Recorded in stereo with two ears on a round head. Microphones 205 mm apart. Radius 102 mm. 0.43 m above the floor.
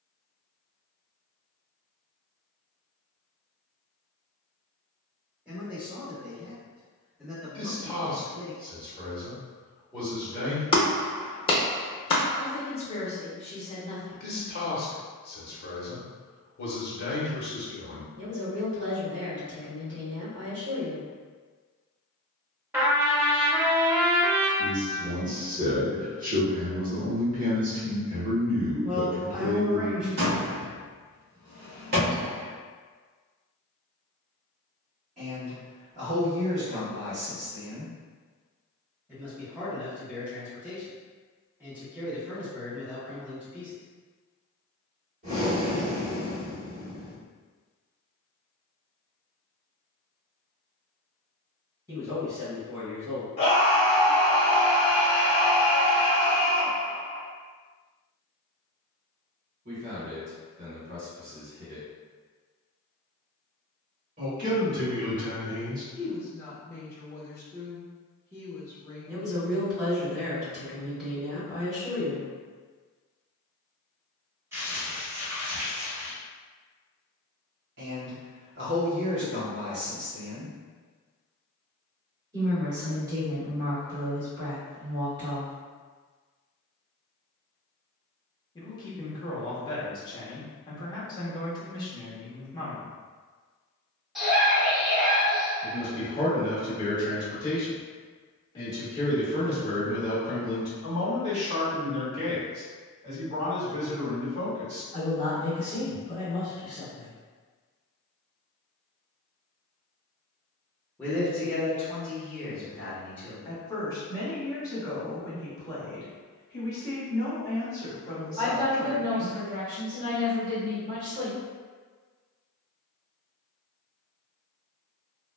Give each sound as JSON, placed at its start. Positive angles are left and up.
{"t": 5.5, "sound": "a man speaking", "side_deg": -5, "distance_m": 1.4}
{"t": 7.5, "sound": "a man speaking", "side_deg": 5, "distance_m": 1.3}
{"t": 10.7, "sound": "a clap", "side_deg": 25, "distance_m": 0.7}
{"t": 12.4, "sound": "a woman speaking", "side_deg": 25, "distance_m": 0.8}
{"t": 14.2, "sound": "a man speaking", "side_deg": 45, "distance_m": 1.0}
{"t": 18.2, "sound": "a woman speaking", "side_deg": -50, "distance_m": 1.6}
{"t": 22.7, "sound": "a trumpet", "side_deg": -10, "distance_m": 0.7}
{"t": 24.6, "sound": "a man speaking", "side_deg": -35, "distance_m": 1.0}
{"t": 28.8, "sound": "a man speaking", "side_deg": -5, "distance_m": 0.8}
{"t": 30.2, "sound": "a door slam", "side_deg": -45, "distance_m": 1.1}
{"t": 35.2, "sound": "a man speaking", "side_deg": -30, "distance_m": 1.7}
{"t": 39.1, "sound": "a man speaking", "side_deg": -5, "distance_m": 1.6}
{"t": 45.2, "sound": "breathing", "side_deg": -35, "distance_m": 1.5}
{"t": 51.9, "sound": "a man speaking", "side_deg": -15, "distance_m": 1.7}
{"t": 53.4, "sound": "a scream", "side_deg": 25, "distance_m": 1.5}
{"t": 59.6, "sound": "a man speaking", "side_deg": -50, "distance_m": 1.8}
{"t": 64.2, "sound": "a man speaking", "side_deg": -35, "distance_m": 1.4}
{"t": 66.0, "sound": "a woman speaking", "side_deg": 10, "distance_m": 0.7}
{"t": 69.1, "sound": "a woman speaking", "side_deg": -5, "distance_m": 1.6}
{"t": 74.5, "sound": "crumpling", "side_deg": -10, "distance_m": 1.1}
{"t": 77.8, "sound": "a man speaking", "side_deg": -55, "distance_m": 1.3}
{"t": 82.3, "sound": "a woman speaking", "side_deg": -15, "distance_m": 1.6}
{"t": 88.5, "sound": "a man speaking", "side_deg": 20, "distance_m": 0.7}
{"t": 94.2, "sound": "a scream", "side_deg": 0, "distance_m": 1.3}
{"t": 95.6, "sound": "a man speaking", "side_deg": 15, "distance_m": 1.2}
{"t": 100.8, "sound": "a man speaking", "side_deg": -30, "distance_m": 1.4}
{"t": 104.9, "sound": "a man speaking", "side_deg": 25, "distance_m": 1.6}
{"t": 111.0, "sound": "a man speaking", "side_deg": 5, "distance_m": 0.9}
{"t": 113.5, "sound": "a woman speaking", "side_deg": 15, "distance_m": 1.2}
{"t": 118.4, "sound": "a woman speaking", "side_deg": -25, "distance_m": 1.0}